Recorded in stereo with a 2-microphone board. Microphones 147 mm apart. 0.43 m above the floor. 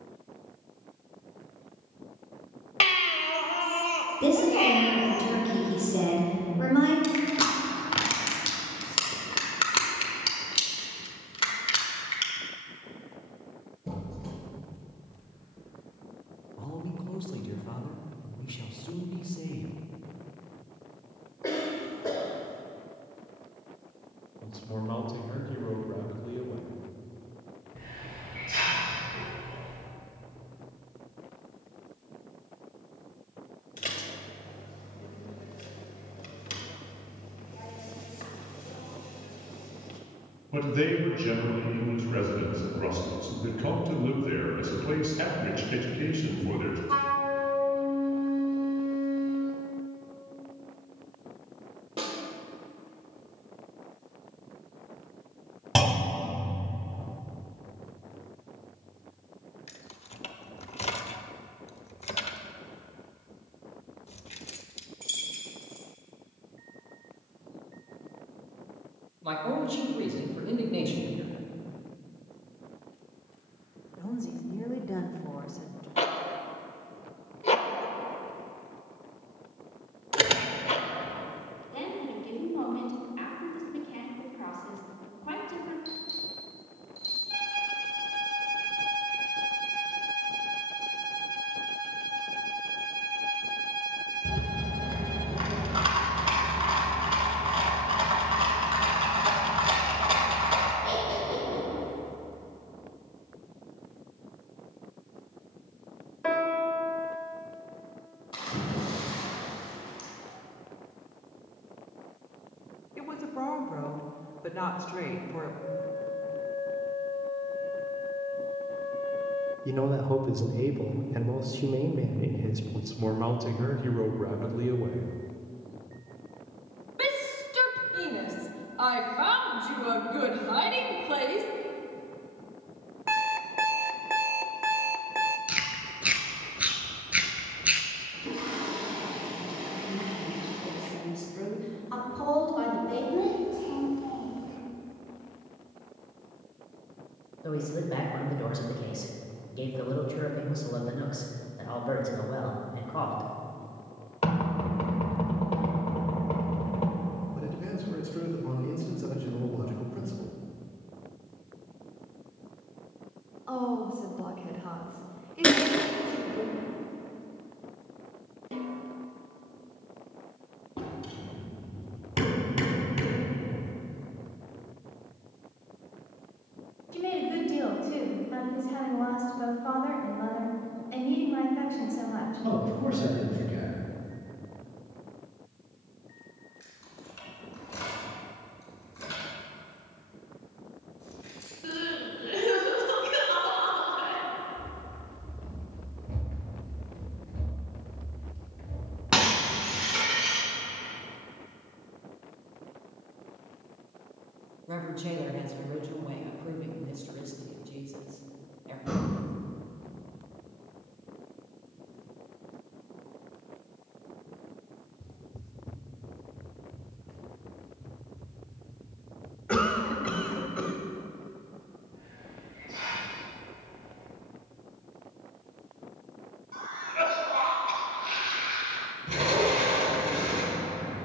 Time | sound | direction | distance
2.8 | a baby crying | 45° left (ahead or behind) | 0.9 m
4.2 | a woman speaking | 20° left (ahead or behind) | 4 m
7.0 | crushing | 35° left (ahead or behind) | 1.4 m
13.9 | a squeak | 5° right (ahead or behind) | 3.5 m
16.6 | a man speaking | 30° left (ahead or behind) | 1.2 m
21.4 | a cough | 20° left (ahead or behind) | 1.2 m
24.4 | a man speaking | 35° left (ahead or behind) | 1.7 m
27.8 | a hiss | 80° right | 4 m
33.8 | dishes clattering | 65° left (ahead or behind) | 1.6 m
40.5 | a man speaking | 65° right (ahead or behind) | 2.5 m
46.9 | a flute | 35° right (ahead or behind) | 1.6 m
52.0 | a snare drum | 40° right (ahead or behind) | 1.3 m
55.8 | a clunk | centre (ahead or behind) | 1.7 m
59.7 | keys jangling | 45° left (ahead or behind) | 0.6 m
65.0 | keys jangling | 70° right (ahead or behind) | 2 m
69.2 | a man speaking | 45° right (ahead or behind) | 1.9 m
74.0 | a woman speaking | 20° left (ahead or behind) | 0.9 m
76.0 | a zipper | 50° left (ahead or behind) | 0.8 m
80.1 | an alarm | 40° right (ahead or behind) | 0.8 m
81.7 | a woman speaking | 55° left (ahead or behind) | 2.5 m
85.8 | a bell | 50° right (ahead or behind) | 3 m
87.3 | a violin | 75° right (ahead or behind) | 0.9 m
94.2 | a rattle | 40° right (ahead or behind) | 1.4 m
100.8 | laughter | 55° right (ahead or behind) | 3.5 m
106.2 | a piano | 5° left (ahead or behind) | 1.7 m
108.3 | a splash | 30° left (ahead or behind) | 3.5 m
113.0 | a woman speaking | 15° left (ahead or behind) | 1.0 m
115.6 | a flute | 40° left (ahead or behind) | 0.5 m
119.7 | a man speaking | 25° right (ahead or behind) | 0.8 m
122.7 | a man speaking | 25° right (ahead or behind) | 0.9 m
127.0 | a shout | 45° right (ahead or behind) | 1.0 m
133.1 | an alarm clock | 15° right (ahead or behind) | 0.6 m
135.5 | chewing | 10° right (ahead or behind) | 1.1 m
138.1 | a toilet flushing | 35° right (ahead or behind) | 3 m
139.9 | a woman speaking | 5° left (ahead or behind) | 3 m
143.1 | a child speaking | 30° left (ahead or behind) | 1.9 m
147.4 | a man speaking | 30° left (ahead or behind) | 1.9 m
154.2 | knocking | 45° left (ahead or behind) | 1.3 m
157.3 | a man speaking | 20° right (ahead or behind) | 1.5 m
163.5 | a woman speaking | 10° right (ahead or behind) | 1.0 m
165.4 | crushing | 10° left (ahead or behind) | 0.9 m
168.5 | a snare drum | 50° right (ahead or behind) | 1.4 m
170.8 | a drawer | 35° left (ahead or behind) | 2.5 m
172.2 | hammering | 55° right (ahead or behind) | 3 m
176.9 | a woman speaking | 15° left (ahead or behind) | 2.5 m
182.4 | a man speaking | 60° right (ahead or behind) | 3.5 m
186.6 | keys jangling | 20° left (ahead or behind) | 3 m
191.6 | crying | 75° right (ahead or behind) | 2 m
194.6 | running footsteps | 35° right (ahead or behind) | 2.5 m
199.1 | breaking glass | 5° right (ahead or behind) | 3 m
204.7 | a woman speaking | 45° right (ahead or behind) | 1.7 m
208.9 | breathing | 5° right (ahead or behind) | 0.9 m
215.0 | footsteps | 40° left (ahead or behind) | 1.1 m
219.5 | a cough | 10° left (ahead or behind) | 1.7 m
221.9 | a hiss | 30° right (ahead or behind) | 4.5 m
226.5 | a cough | 80° right | 3.5 m
229.1 | a sliding door | 55° right (ahead or behind) | 3 m